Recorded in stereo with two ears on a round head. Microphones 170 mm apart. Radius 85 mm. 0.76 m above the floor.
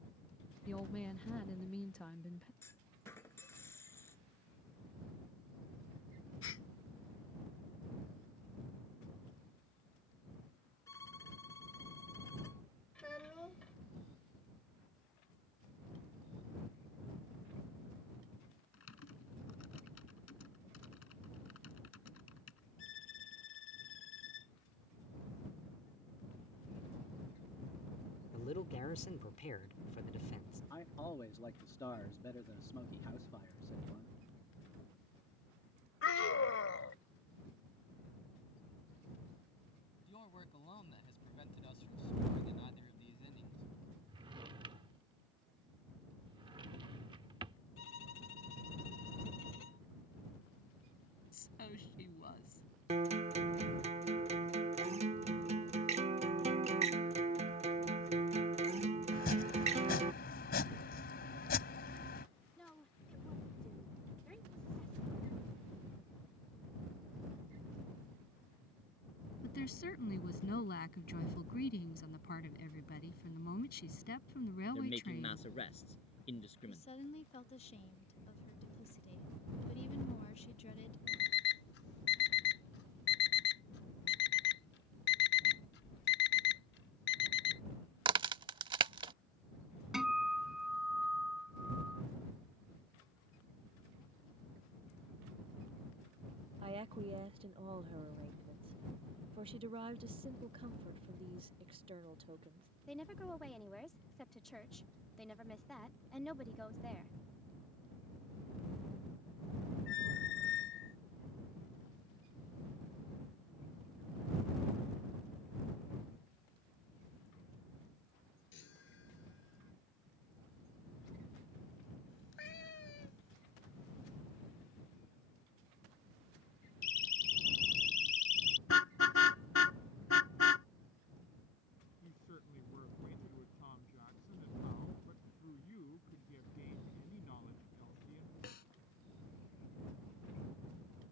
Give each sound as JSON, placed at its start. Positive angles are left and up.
{"t": 0.7, "sound": "a woman speaking", "side_deg": 5}
{"t": 2.6, "sound": "a clunk", "side_deg": 15}
{"t": 6.4, "sound": "a gasp", "side_deg": 80}
{"t": 10.9, "sound": "a violin", "side_deg": 15}
{"t": 12.9, "sound": "a child speaking", "side_deg": 5}
{"t": 18.7, "sound": "typing on a keyboard", "side_deg": 85}
{"t": 22.8, "sound": "a violin", "side_deg": 75}
{"t": 28.3, "sound": "a man speaking", "side_deg": 40}
{"t": 30.7, "sound": "a man speaking", "side_deg": 15}
{"t": 36.0, "sound": "a scream", "side_deg": 75}
{"t": 40.1, "sound": "a man speaking", "side_deg": 30}
{"t": 44.1, "sound": "a drawer", "side_deg": -25}
{"t": 47.8, "sound": "a violin", "side_deg": 75}
{"t": 51.3, "sound": "a woman speaking", "side_deg": 50}
{"t": 52.9, "sound": "a guitar", "side_deg": -35}
{"t": 59.1, "sound": "chopping", "side_deg": 55}
{"t": 62.6, "sound": "a woman speaking", "side_deg": 5}
{"t": 69.4, "sound": "a woman speaking", "side_deg": 55}
{"t": 74.7, "sound": "a man speaking", "side_deg": 35}
{"t": 76.7, "sound": "a woman speaking", "side_deg": 35}
{"t": 81.1, "sound": "an alarm clock", "side_deg": 60}
{"t": 88.0, "sound": "a crack", "side_deg": -25}
{"t": 89.9, "sound": "a guitar", "side_deg": -5}
{"t": 96.6, "sound": "a woman speaking", "side_deg": -30}
{"t": 102.9, "sound": "a woman speaking", "side_deg": 0}
{"t": 109.9, "sound": "a squeak", "side_deg": 75}
{"t": 118.5, "sound": "a chime", "side_deg": 65}
{"t": 122.1, "sound": "a cat meowing", "side_deg": 65}
{"t": 126.8, "sound": "a siren", "side_deg": 50}
{"t": 128.7, "sound": "a car horn", "side_deg": 85}
{"t": 132.0, "sound": "a woman speaking", "side_deg": 45}
{"t": 138.4, "sound": "a snare drum", "side_deg": 55}